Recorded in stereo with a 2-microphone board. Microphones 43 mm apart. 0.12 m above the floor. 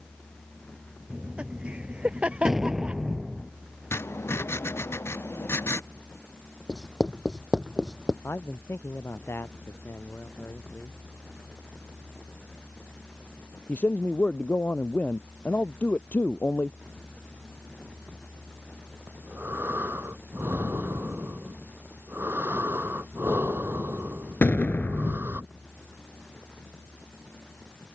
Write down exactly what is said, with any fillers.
I've been thinking about that, said Samuel earnestly. He sends me word to go on and win, and I'll do it too, only...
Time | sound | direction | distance
1.1 | laughter | 30° right (ahead or behind) | ?
2.5 | an explosion | 5° right (ahead or behind) | ?
3.9 | writing | 70° left (ahead or behind) | ?
6.7 | writing | centre (ahead or behind) | ?
8.2 | a man speaking | 65° left (ahead or behind) | ?
13.7 | a man speaking | 35° left (ahead or behind) | ?
19.1 | breathing | 55° right (ahead or behind) | ?
24.4 | an explosion | 45° left (ahead or behind) | ?